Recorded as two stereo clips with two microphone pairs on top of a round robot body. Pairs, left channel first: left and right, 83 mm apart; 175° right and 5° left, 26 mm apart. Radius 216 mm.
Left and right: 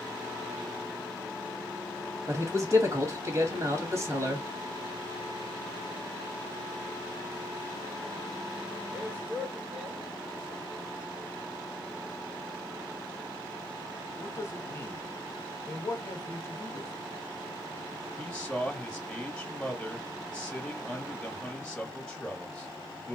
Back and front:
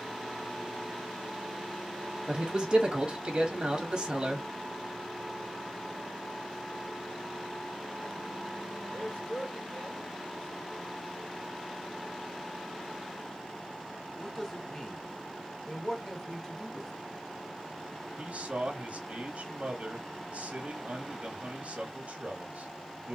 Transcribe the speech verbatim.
But it was difficult to get him out of the cellar. What does it mean? And what have we to do with it? He saw his aged mother sitting under the honeysuckle trellis.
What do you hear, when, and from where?
2.3 s a man speaking: 50° right, 1.5 m
8.9 s a man speaking: 160° right, 2 m
14.2 s a man speaking: 125° left, 1.4 m
18.2 s a man speaking: 10° left, 1.5 m